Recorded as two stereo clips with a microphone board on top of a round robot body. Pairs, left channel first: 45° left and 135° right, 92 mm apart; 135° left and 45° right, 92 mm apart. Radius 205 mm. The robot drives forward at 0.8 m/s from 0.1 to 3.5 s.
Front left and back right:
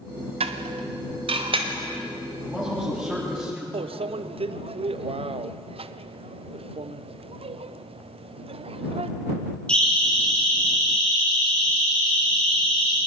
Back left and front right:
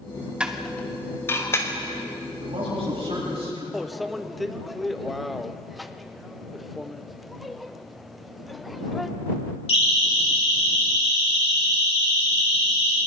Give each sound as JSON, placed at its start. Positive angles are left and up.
{"t": 0.4, "sound": "dishes clattering", "azimuth_deg": -125, "distance_m": 0.5}
{"t": 2.4, "sound": "a man speaking", "azimuth_deg": -45, "distance_m": 8.5}
{"t": 3.7, "sound": "a microwave", "azimuth_deg": -135, "distance_m": 0.6}
{"t": 9.7, "sound": "a siren", "azimuth_deg": 125, "distance_m": 8.5}